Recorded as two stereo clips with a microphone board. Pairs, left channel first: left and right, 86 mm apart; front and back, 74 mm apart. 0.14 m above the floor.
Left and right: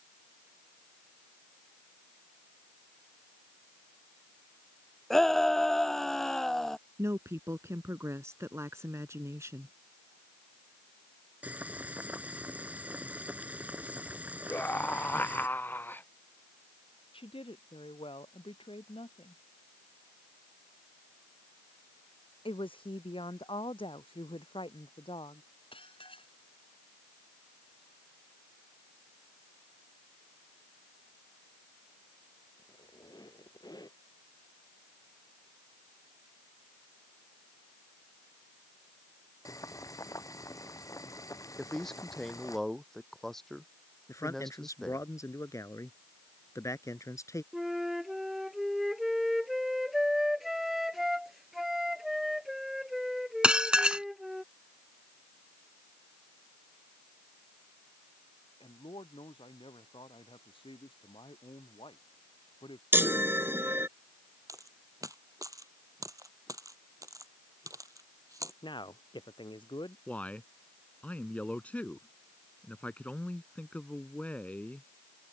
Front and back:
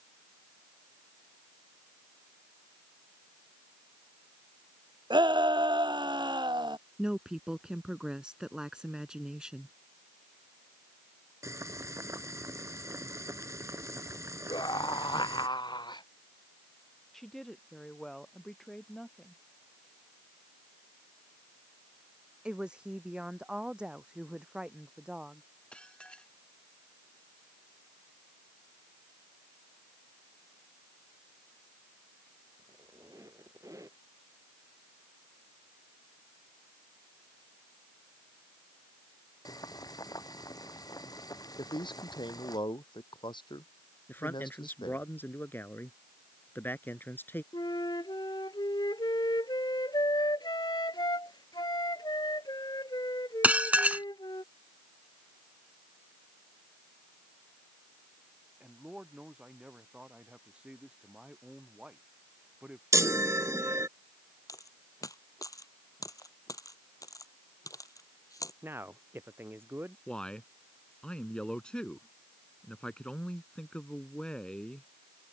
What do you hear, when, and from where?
5.1 s a shout: 175° left
7.0 s a woman speaking: 105° right
11.4 s boiling: 155° right
14.5 s a scream: 20° left
17.1 s a woman speaking: 85° left
22.4 s a woman speaking: 100° left
25.7 s dishes clattering: 80° left
32.6 s a squeak: 135° left
39.5 s boiling: 40° left
41.6 s a man speaking: 5° left
44.1 s a man speaking: 55° left
47.5 s a flute: 5° right
53.4 s dishes clattering: 150° right
58.6 s a man speaking: 105° left
62.9 s a chime: 145° right
64.5 s a dropped coin: 40° right
68.6 s a man speaking: 120° left
70.1 s a man speaking: 55° left